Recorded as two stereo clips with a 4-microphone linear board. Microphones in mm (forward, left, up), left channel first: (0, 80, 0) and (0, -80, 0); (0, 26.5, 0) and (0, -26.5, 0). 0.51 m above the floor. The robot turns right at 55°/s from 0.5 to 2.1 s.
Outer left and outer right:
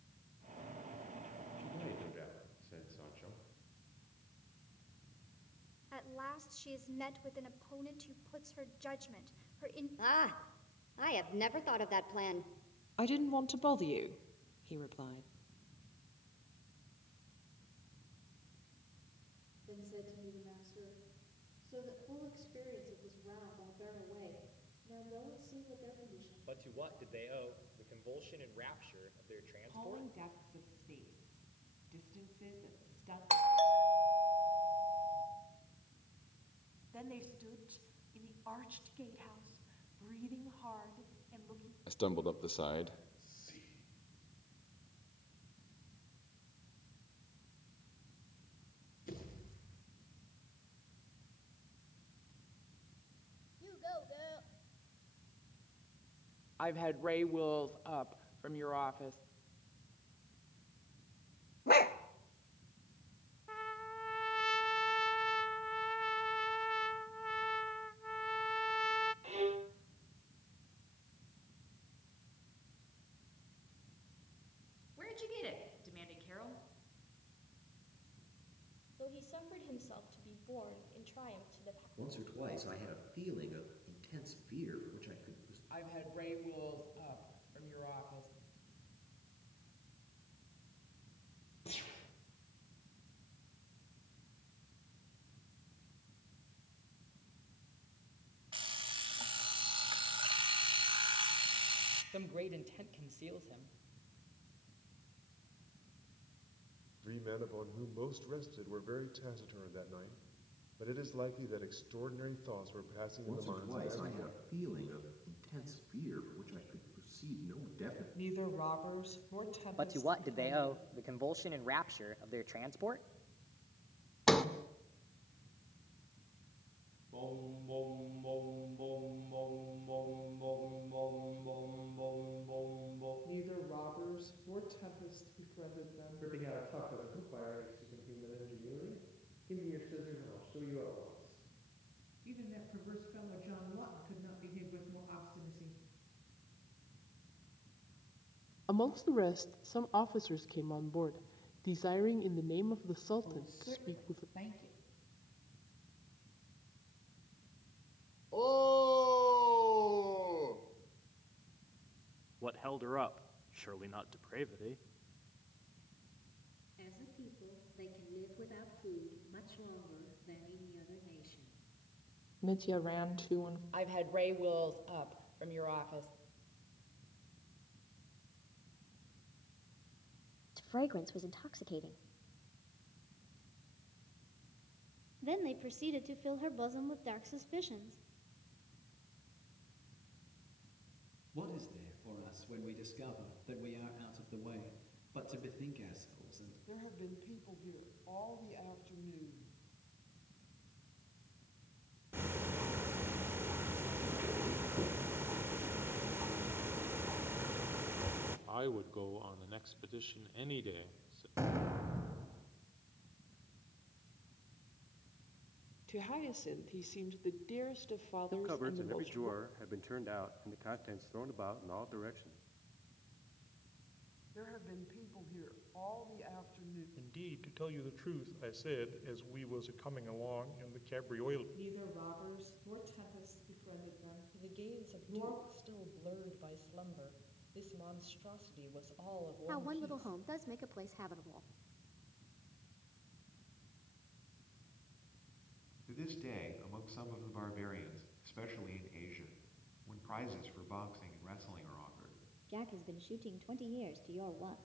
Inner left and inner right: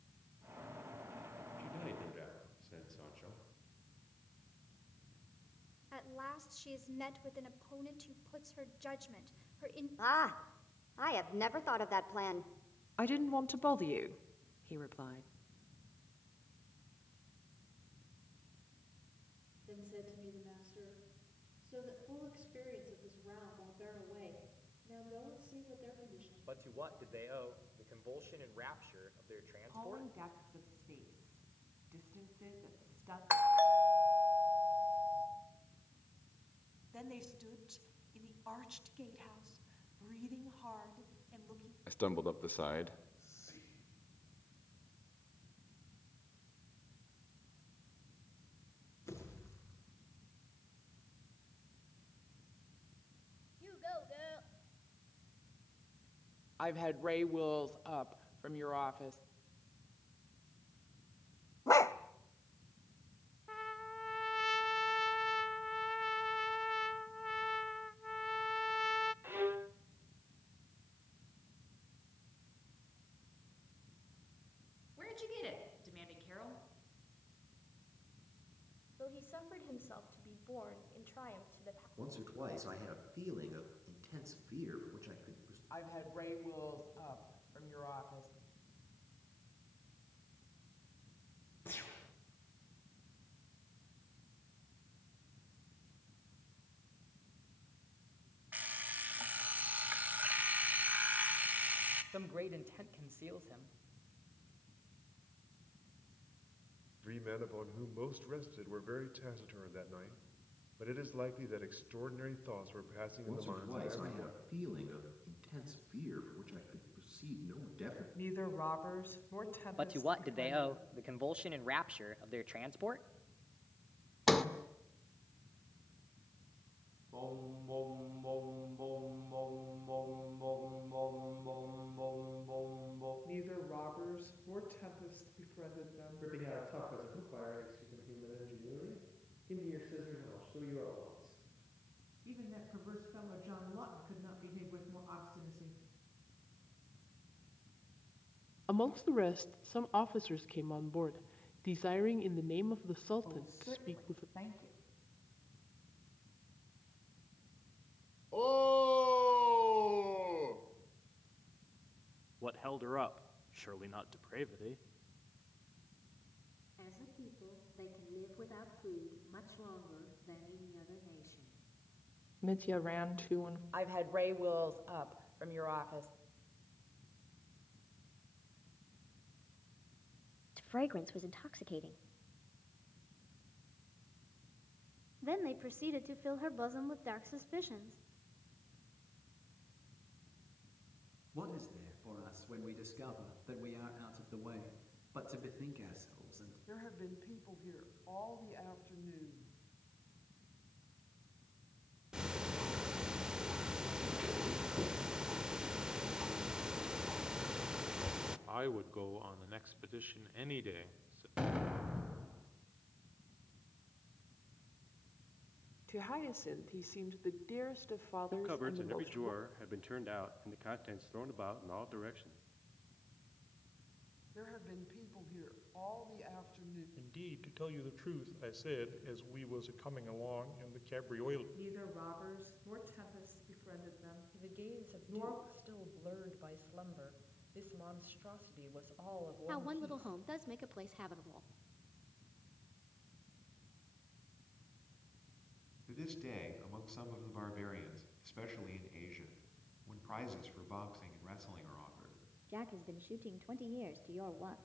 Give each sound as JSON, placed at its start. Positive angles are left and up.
{"t": 1.6, "sound": "a man speaking", "side_deg": 35, "distance_m": 8.5}
{"t": 5.9, "sound": "a woman speaking", "side_deg": 0, "distance_m": 1.8}
{"t": 10.0, "sound": "a woman speaking", "side_deg": 55, "distance_m": 1.3}
{"t": 13.0, "sound": "a woman speaking", "side_deg": 40, "distance_m": 1.0}
{"t": 19.7, "sound": "a woman speaking", "side_deg": -30, "distance_m": 9.0}
{"t": 26.5, "sound": "a man speaking", "side_deg": -60, "distance_m": 2.0}
{"t": 29.7, "sound": "a woman speaking", "side_deg": -50, "distance_m": 4.0}
{"t": 33.3, "sound": "a doorbell", "side_deg": -45, "distance_m": 2.5}
{"t": 36.9, "sound": "a woman speaking", "side_deg": -10, "distance_m": 4.0}
{"t": 41.9, "sound": "a man speaking", "side_deg": 35, "distance_m": 1.4}
{"t": 43.2, "sound": "whispering", "side_deg": 65, "distance_m": 3.0}
{"t": 49.1, "sound": "a pop", "side_deg": 60, "distance_m": 8.5}
{"t": 53.6, "sound": "a child speaking", "side_deg": 25, "distance_m": 1.3}
{"t": 56.6, "sound": "a woman speaking", "side_deg": 10, "distance_m": 1.0}
{"t": 61.7, "sound": "a dog barking", "side_deg": 85, "distance_m": 0.8}
{"t": 63.5, "sound": "a trumpet", "side_deg": 5, "distance_m": 0.5}
{"t": 69.2, "sound": "a violin", "side_deg": -45, "distance_m": 0.9}
{"t": 75.0, "sound": "a woman speaking", "side_deg": 5, "distance_m": 6.0}
{"t": 79.0, "sound": "a woman speaking", "side_deg": 40, "distance_m": 3.0}
{"t": 82.0, "sound": "a man speaking", "side_deg": -80, "distance_m": 7.0}
{"t": 85.7, "sound": "a woman speaking", "side_deg": 70, "distance_m": 4.0}
{"t": 91.7, "sound": "a gunshot", "side_deg": 40, "distance_m": 9.0}
{"t": 98.5, "sound": "an alarm clock", "side_deg": -35, "distance_m": 2.0}
{"t": 102.1, "sound": "a man speaking", "side_deg": -50, "distance_m": 2.0}
{"t": 107.0, "sound": "a man speaking", "side_deg": -30, "distance_m": 2.5}
{"t": 113.3, "sound": "a man speaking", "side_deg": -20, "distance_m": 5.5}
{"t": 118.2, "sound": "a woman speaking", "side_deg": 40, "distance_m": 4.0}
{"t": 119.8, "sound": "a man speaking", "side_deg": -20, "distance_m": 0.9}
{"t": 124.3, "sound": "a sliding door", "side_deg": 0, "distance_m": 1.9}
{"t": 127.1, "sound": "singing", "side_deg": -65, "distance_m": 5.0}
{"t": 133.2, "sound": "a woman speaking", "side_deg": 30, "distance_m": 8.5}
{"t": 136.2, "sound": "a man speaking", "side_deg": -10, "distance_m": 9.5}
{"t": 142.2, "sound": "a woman speaking", "side_deg": -80, "distance_m": 5.0}
{"t": 148.7, "sound": "a woman speaking", "side_deg": 25, "distance_m": 1.0}
{"t": 153.2, "sound": "a woman speaking", "side_deg": 60, "distance_m": 3.0}
{"t": 158.3, "sound": "a shout", "side_deg": 25, "distance_m": 1.8}
{"t": 162.4, "sound": "a man speaking", "side_deg": -5, "distance_m": 0.8}
{"t": 166.8, "sound": "a woman speaking", "side_deg": 75, "distance_m": 4.5}
{"t": 172.4, "sound": "a woman speaking", "side_deg": 30, "distance_m": 1.4}
{"t": 173.7, "sound": "a woman speaking", "side_deg": -50, "distance_m": 1.9}
{"t": 180.6, "sound": "a woman speaking", "side_deg": 25, "distance_m": 0.7}
{"t": 185.2, "sound": "a woman speaking", "side_deg": -45, "distance_m": 1.3}
{"t": 191.3, "sound": "a man speaking", "side_deg": -50, "distance_m": 6.0}
{"t": 196.7, "sound": "a woman speaking", "side_deg": 45, "distance_m": 3.0}
{"t": 202.1, "sound": "ticking", "side_deg": -15, "distance_m": 1.3}
{"t": 208.5, "sound": "a man speaking", "side_deg": -35, "distance_m": 1.3}
{"t": 211.4, "sound": "an explosion", "side_deg": -20, "distance_m": 4.0}
{"t": 215.9, "sound": "a woman speaking", "side_deg": 50, "distance_m": 1.7}
{"t": 218.3, "sound": "a man speaking", "side_deg": -20, "distance_m": 1.1}
{"t": 224.3, "sound": "a woman speaking", "side_deg": 10, "distance_m": 3.5}
{"t": 227.0, "sound": "a man speaking", "side_deg": 0, "distance_m": 2.0}
{"t": 231.6, "sound": "a woman speaking", "side_deg": -40, "distance_m": 6.5}
{"t": 234.3, "sound": "a woman speaking", "side_deg": -40, "distance_m": 2.5}
{"t": 239.5, "sound": "a woman speaking", "side_deg": -20, "distance_m": 1.4}
{"t": 245.9, "sound": "a man speaking", "side_deg": 10, "distance_m": 5.5}
{"t": 252.5, "sound": "a woman speaking", "side_deg": -40, "distance_m": 1.3}